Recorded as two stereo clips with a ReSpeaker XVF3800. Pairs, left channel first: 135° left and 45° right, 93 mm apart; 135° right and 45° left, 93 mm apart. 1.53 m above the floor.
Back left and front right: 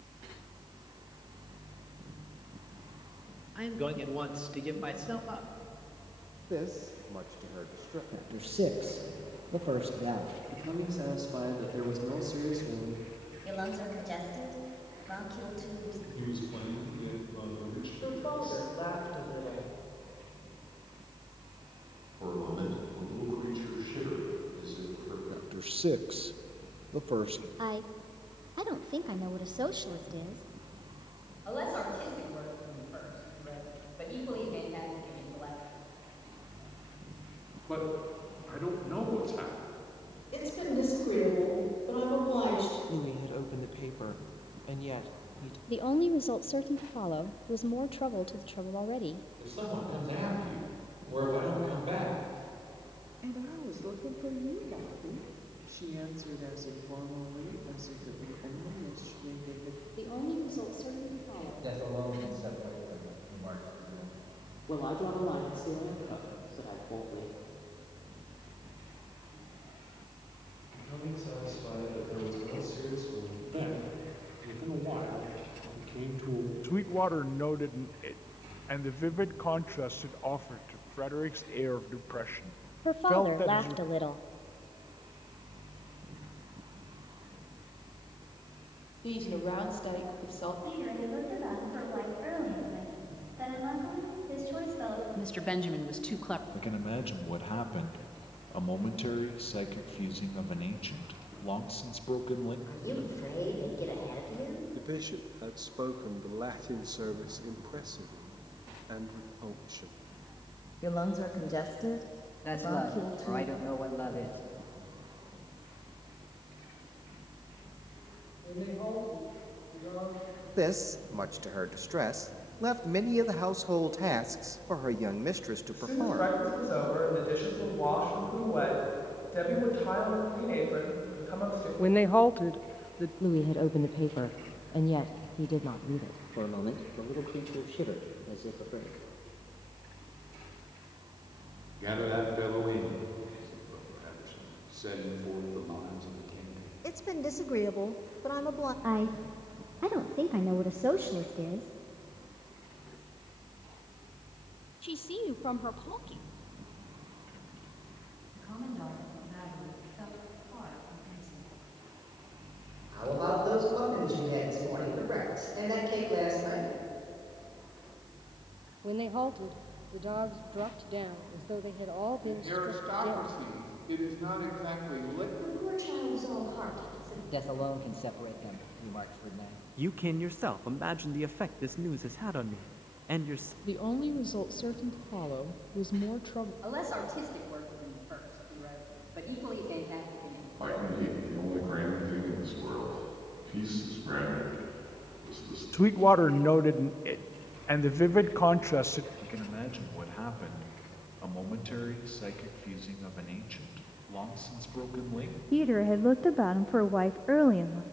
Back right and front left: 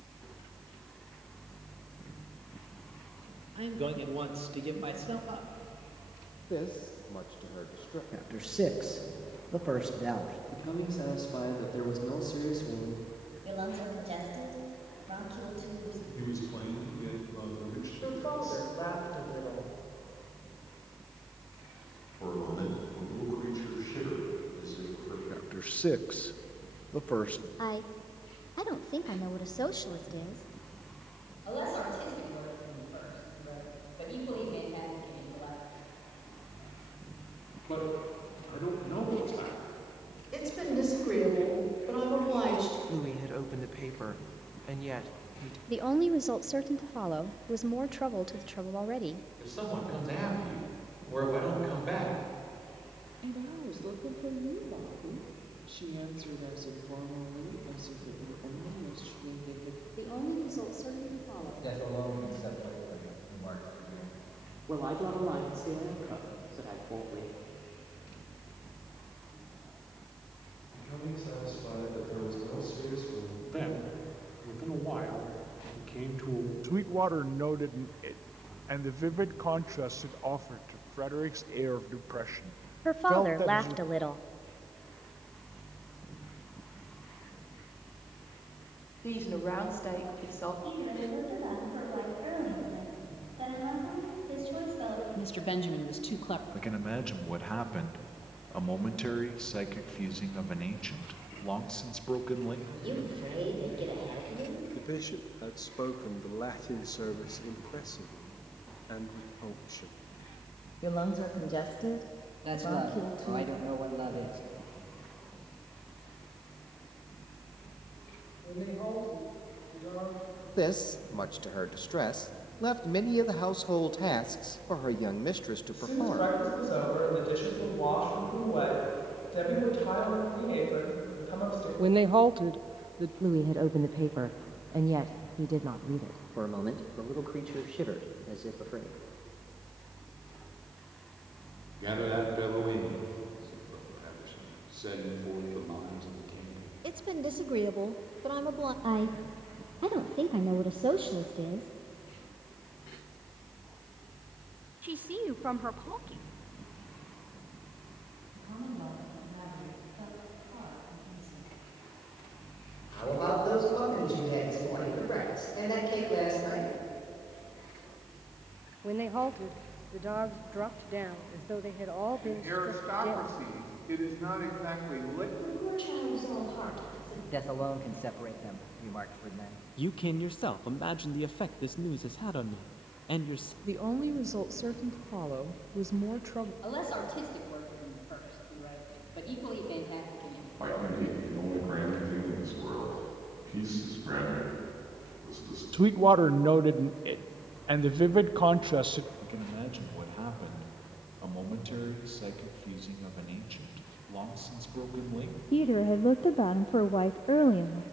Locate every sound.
3.5 s a man speaking: 35° left, 1.8 m
6.5 s a man speaking: 100° right, 1.4 m
8.1 s a man speaking: 40° right, 1.7 m
10.5 s a man speaking: 90° right, 3 m
13.4 s a woman speaking: 45° left, 8.5 m
16.1 s a man speaking: 170° left, 8 m
18.0 s a woman speaking: 175° left, 6 m
22.2 s a man speaking: 80° right, 8.5 m
25.3 s a man speaking: 60° right, 1.1 m
27.6 s a woman speaking: 90° right, 1.2 m
31.4 s a woman speaking: 150° right, 8.5 m
37.7 s a man speaking: 140° right, 4.5 m
40.3 s a woman speaking: 130° left, 8 m
42.9 s a woman speaking: 130° left, 1.4 m
45.7 s a woman speaking: 130° left, 0.8 m
49.4 s a man speaking: 45° right, 7 m
53.2 s a woman speaking: 15° left, 3.5 m
59.9 s a woman speaking: 165° left, 3.5 m
61.6 s a man speaking: 90° right, 7 m
64.7 s a woman speaking: 110° left, 3 m
70.7 s a man speaking: 170° right, 9.5 m
73.5 s a man speaking: 50° right, 4.5 m
76.6 s a man speaking: 80° left, 0.6 m
82.8 s a woman speaking: 140° left, 0.9 m
89.0 s a woman speaking: 160° left, 3.5 m
90.6 s a woman speaking: 20° left, 9.5 m
95.2 s a woman speaking: 145° right, 2 m
96.5 s a man speaking: 140° left, 2 m
102.7 s a woman speaking: 75° left, 6 m
104.7 s a man speaking: 90° right, 1.5 m
110.8 s a woman speaking: 175° right, 1.6 m
112.4 s a man speaking: 65° left, 3.5 m
118.4 s a woman speaking: straight behind, 8.5 m
120.6 s a man speaking: 100° right, 1.1 m
125.7 s a woman speaking: 155° right, 8 m
131.8 s a woman speaking: 65° left, 0.7 m
133.2 s a woman speaking: 95° left, 0.8 m
136.4 s a man speaking: 125° left, 1.3 m
141.8 s a man speaking: 5° left, 5.5 m
146.8 s a woman speaking: 75° left, 1.3 m
148.8 s a woman speaking: 20° left, 1.0 m
154.8 s a woman speaking: 120° left, 0.7 m
158.3 s a woman speaking: 35° left, 9 m
162.9 s a man speaking: 90° right, 7 m
168.8 s a woman speaking: 25° right, 0.8 m
172.2 s a man speaking: 20° right, 4.5 m
175.4 s a woman speaking: 100° right, 7 m
177.3 s a man speaking: 155° left, 1.6 m
179.8 s a man speaking: 110° right, 0.5 m
183.6 s a woman speaking: 105° left, 1.1 m
186.6 s a woman speaking: 105° right, 4.5 m
190.6 s a man speaking: 10° right, 10 m
195.7 s a man speaking: 75° left, 0.8 m
199.2 s a man speaking: 60° left, 3 m
205.5 s a woman speaking: 140° right, 0.5 m